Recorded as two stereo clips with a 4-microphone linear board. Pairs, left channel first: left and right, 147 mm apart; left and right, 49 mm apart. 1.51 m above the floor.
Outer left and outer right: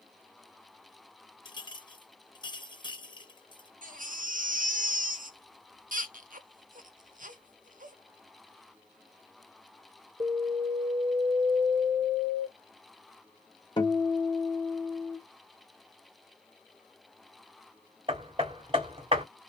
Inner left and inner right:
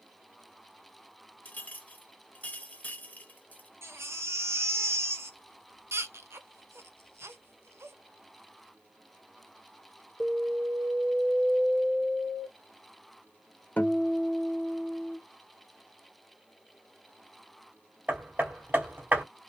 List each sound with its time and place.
1.4 s a clink: 30° left (ahead or behind), 0.7 m
3.8 s a baby crying: 65° right (ahead or behind), 0.8 m
10.2 s an alarm: 40° right (ahead or behind), 1.2 m
13.8 s a guitar: 30° left (ahead or behind), 1.6 m
18.1 s hammering: 40° right (ahead or behind), 1.6 m